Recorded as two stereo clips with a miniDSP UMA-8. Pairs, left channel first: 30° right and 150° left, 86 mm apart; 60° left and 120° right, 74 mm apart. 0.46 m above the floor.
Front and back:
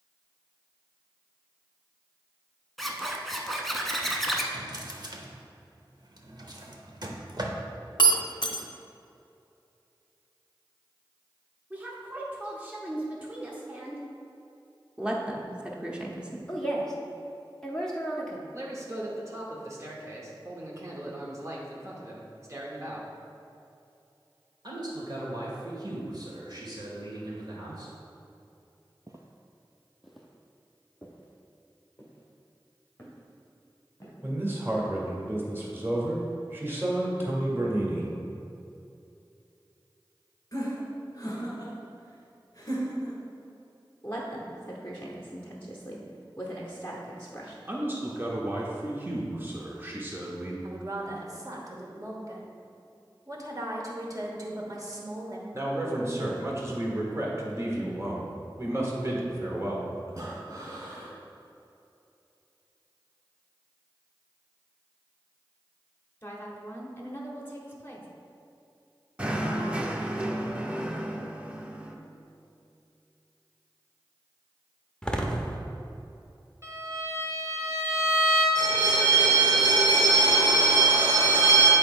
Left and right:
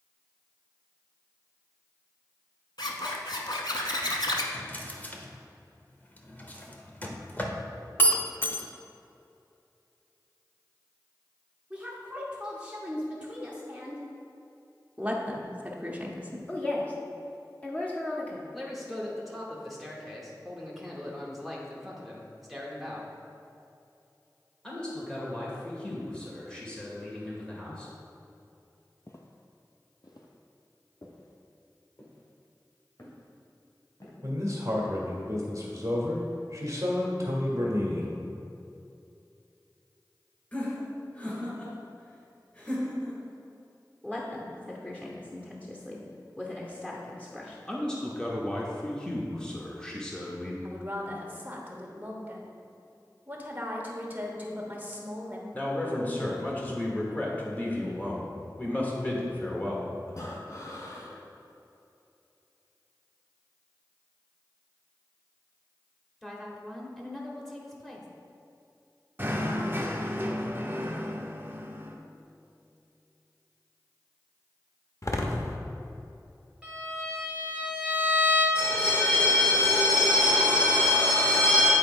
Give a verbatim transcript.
We have quite twelve shillings between us, and... Let them, said Grushenka. Oh, yes. And where's Veronica? Larry stood at the top of the staircase, holding a candle at arm's length in front of him, staring about. I must look out a wife for you, sir, she said, leading him to the house. When this heartrending business was over, she summoned Tony Bernini. Let them, said Grushenka sententiously, with an ecstatic expression. I must look out a wife for you, sir, she said, leaning. I would rather have sat a little longer. What had I to return to but my small limb? Now, Reverend Sir, much as we regret to leave you alone, we must bid you farewell. Drive out one, and another will take its place.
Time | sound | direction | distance
2.8 | a zipper | 55° left | 0.8 m
4.5 | a drawer | 125° left | 0.7 m
8.0 | breaking glass | straight ahead | 0.5 m
11.7 | a woman speaking | 170° right | 0.8 m
15.0 | a woman speaking | 155° right | 0.7 m
16.5 | a woman speaking | 40° left | 0.9 m
18.5 | a man speaking | 150° left | 0.8 m
24.6 | a man speaking | 135° left | 1.8 m
29.1 | footsteps | 110° left | 0.7 m
34.2 | a man speaking | 155° right | 1.6 m
40.5 | laughter | 5° left | 1.7 m
44.0 | a woman speaking | 5° left | 0.8 m
47.7 | a man speaking | 125° left | 0.8 m
50.6 | a woman speaking | straight behind | 1.1 m
55.5 | a man speaking | 115° left | 1.3 m
60.1 | breathing | 100° left | 1.5 m
66.2 | a woman speaking | 15° right | 1.0 m
69.2 | knocking | 150° right | 0.5 m
75.0 | a door slam | 45° left | 0.6 m
76.6 | a violin | 170° left | 1.7 m
78.5 | a bell | 110° left | 1.5 m